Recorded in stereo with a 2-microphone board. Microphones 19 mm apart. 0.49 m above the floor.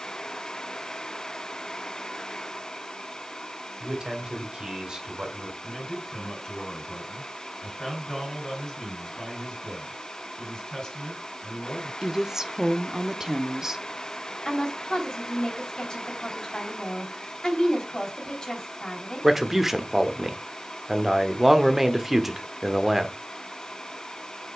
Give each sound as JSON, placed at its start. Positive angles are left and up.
{"t": 3.8, "sound": "a man speaking", "side_deg": -50, "distance_m": 3.0}
{"t": 5.6, "sound": "a man speaking", "side_deg": 40, "distance_m": 4.5}
{"t": 12.0, "sound": "a woman speaking", "side_deg": -30, "distance_m": 0.7}
{"t": 14.4, "sound": "a woman speaking", "side_deg": 40, "distance_m": 3.5}
{"t": 19.2, "sound": "a man speaking", "side_deg": -15, "distance_m": 1.1}